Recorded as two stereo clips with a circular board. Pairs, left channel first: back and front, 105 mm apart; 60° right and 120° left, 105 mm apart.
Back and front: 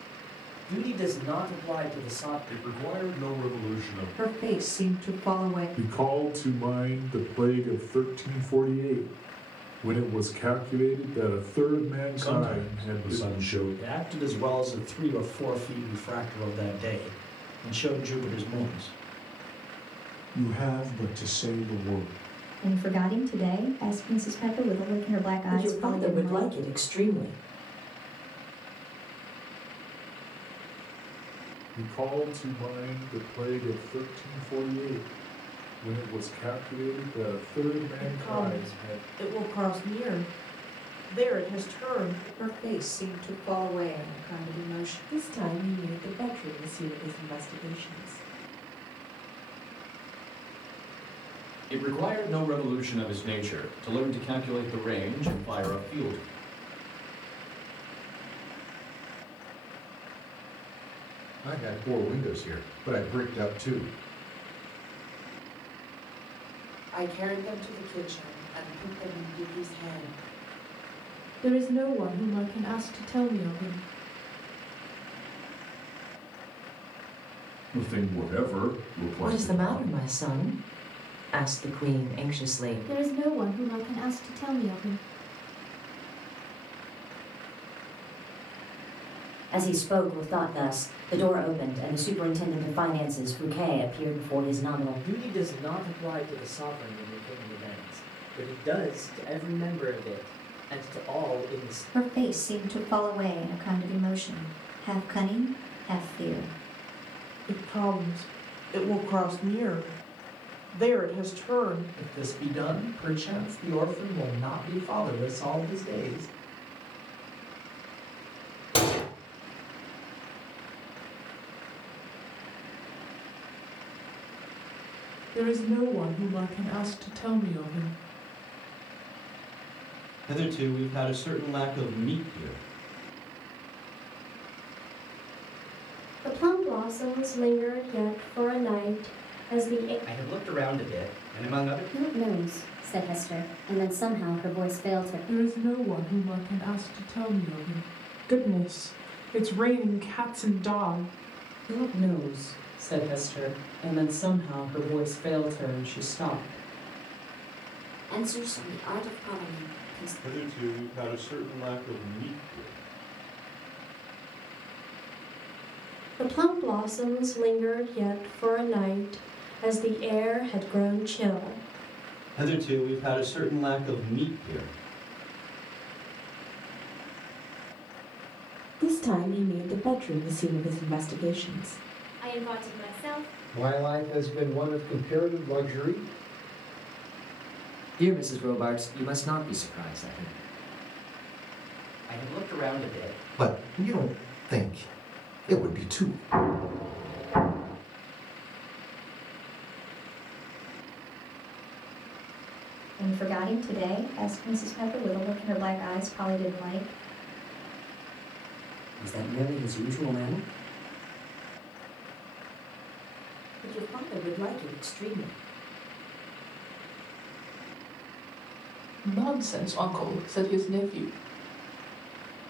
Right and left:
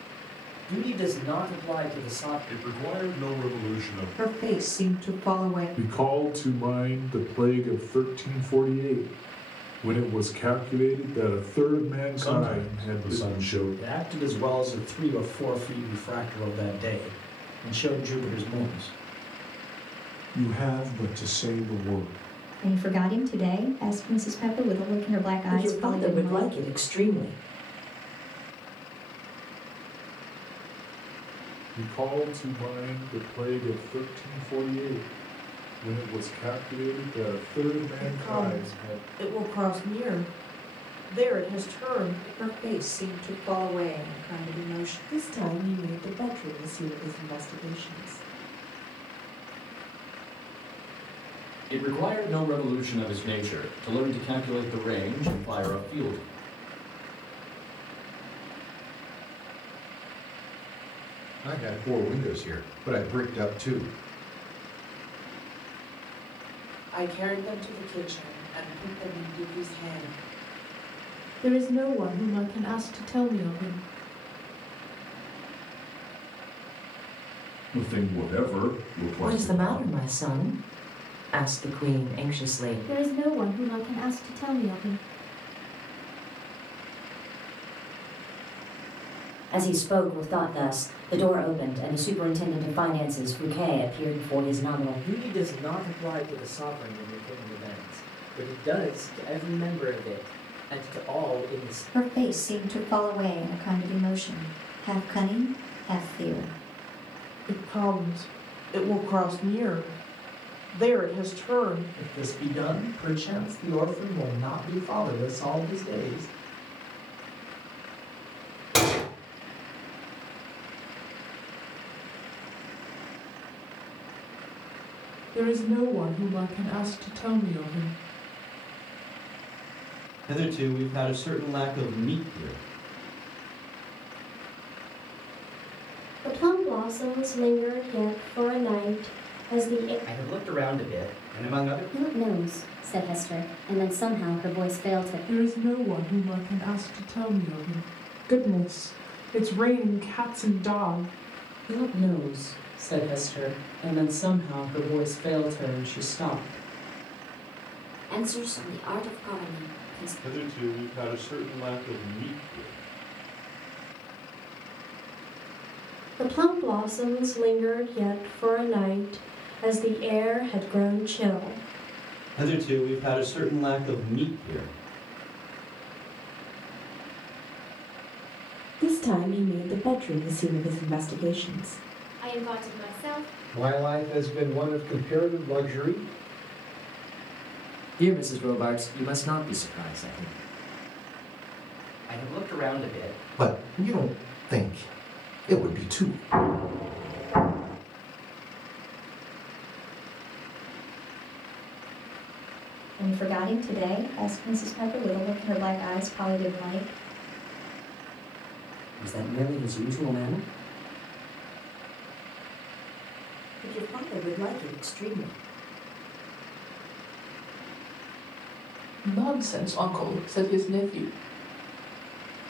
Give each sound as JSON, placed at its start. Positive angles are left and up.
{"t": 0.7, "sound": "a man speaking", "azimuth_deg": -50, "distance_m": 1.9}
{"t": 2.5, "sound": "a man speaking", "azimuth_deg": -150, "distance_m": 1.5}
{"t": 4.2, "sound": "a woman speaking", "azimuth_deg": -35, "distance_m": 0.8}
{"t": 5.8, "sound": "a man speaking", "azimuth_deg": -15, "distance_m": 0.8}
{"t": 12.2, "sound": "a man speaking", "azimuth_deg": -25, "distance_m": 1.2}
{"t": 13.8, "sound": "a man speaking", "azimuth_deg": -85, "distance_m": 1.0}
{"t": 20.3, "sound": "a man speaking", "azimuth_deg": -115, "distance_m": 0.8}
{"t": 22.6, "sound": "a woman speaking", "azimuth_deg": -145, "distance_m": 0.9}
{"t": 25.5, "sound": "a woman speaking", "azimuth_deg": -30, "distance_m": 1.5}
{"t": 31.8, "sound": "a man speaking", "azimuth_deg": -25, "distance_m": 1.0}
{"t": 38.0, "sound": "a woman speaking", "azimuth_deg": 125, "distance_m": 0.7}
{"t": 42.4, "sound": "a woman speaking", "azimuth_deg": 175, "distance_m": 1.3}
{"t": 45.1, "sound": "a woman speaking", "azimuth_deg": -70, "distance_m": 1.4}
{"t": 51.7, "sound": "a man speaking", "azimuth_deg": -80, "distance_m": 1.3}
{"t": 55.2, "sound": "a squeak", "azimuth_deg": -45, "distance_m": 1.3}
{"t": 61.4, "sound": "a man speaking", "azimuth_deg": 175, "distance_m": 1.5}
{"t": 66.9, "sound": "a woman speaking", "azimuth_deg": -45, "distance_m": 2.0}
{"t": 71.4, "sound": "a woman speaking", "azimuth_deg": 55, "distance_m": 0.8}
{"t": 77.7, "sound": "a man speaking", "azimuth_deg": -90, "distance_m": 1.7}
{"t": 79.2, "sound": "a woman speaking", "azimuth_deg": 70, "distance_m": 0.8}
{"t": 82.9, "sound": "a woman speaking", "azimuth_deg": -80, "distance_m": 1.2}
{"t": 89.5, "sound": "a woman speaking", "azimuth_deg": -45, "distance_m": 2.0}
{"t": 95.0, "sound": "a man speaking", "azimuth_deg": -70, "distance_m": 1.4}
{"t": 101.9, "sound": "a woman speaking", "azimuth_deg": -35, "distance_m": 1.7}
{"t": 107.5, "sound": "a woman speaking", "azimuth_deg": -120, "distance_m": 1.3}
{"t": 112.0, "sound": "a man speaking", "azimuth_deg": -65, "distance_m": 2.0}
{"t": 118.8, "sound": "a gunshot", "azimuth_deg": -155, "distance_m": 0.7}
{"t": 125.3, "sound": "a woman speaking", "azimuth_deg": 80, "distance_m": 0.8}
{"t": 130.3, "sound": "a man speaking", "azimuth_deg": 90, "distance_m": 0.9}
{"t": 136.2, "sound": "a woman speaking", "azimuth_deg": -70, "distance_m": 2.0}
{"t": 140.1, "sound": "a man speaking", "azimuth_deg": 85, "distance_m": 1.4}
{"t": 141.9, "sound": "a woman speaking", "azimuth_deg": 5, "distance_m": 0.8}
{"t": 145.3, "sound": "a woman speaking", "azimuth_deg": 125, "distance_m": 0.9}
{"t": 148.3, "sound": "a woman speaking", "azimuth_deg": -90, "distance_m": 0.8}
{"t": 151.7, "sound": "a woman speaking", "azimuth_deg": -70, "distance_m": 2.0}
{"t": 158.1, "sound": "a woman speaking", "azimuth_deg": 175, "distance_m": 1.2}
{"t": 160.2, "sound": "a man speaking", "azimuth_deg": -5, "distance_m": 1.2}
{"t": 166.2, "sound": "a woman speaking", "azimuth_deg": 95, "distance_m": 0.8}
{"t": 172.4, "sound": "a man speaking", "azimuth_deg": -75, "distance_m": 2.0}
{"t": 178.8, "sound": "a woman speaking", "azimuth_deg": -85, "distance_m": 2.0}
{"t": 182.2, "sound": "a woman speaking", "azimuth_deg": 75, "distance_m": 0.8}
{"t": 183.5, "sound": "a man speaking", "azimuth_deg": -155, "distance_m": 1.2}
{"t": 188.0, "sound": "a man speaking", "azimuth_deg": -60, "distance_m": 0.8}
{"t": 192.1, "sound": "a man speaking", "azimuth_deg": -125, "distance_m": 1.3}
{"t": 193.4, "sound": "a man speaking", "azimuth_deg": 70, "distance_m": 1.3}
{"t": 196.3, "sound": "an explosion", "azimuth_deg": -110, "distance_m": 1.6}
{"t": 203.0, "sound": "a woman speaking", "azimuth_deg": -75, "distance_m": 1.6}
{"t": 209.0, "sound": "a man speaking", "azimuth_deg": -60, "distance_m": 1.4}
{"t": 213.6, "sound": "a woman speaking", "azimuth_deg": -100, "distance_m": 0.9}
{"t": 219.0, "sound": "a woman speaking", "azimuth_deg": -80, "distance_m": 1.7}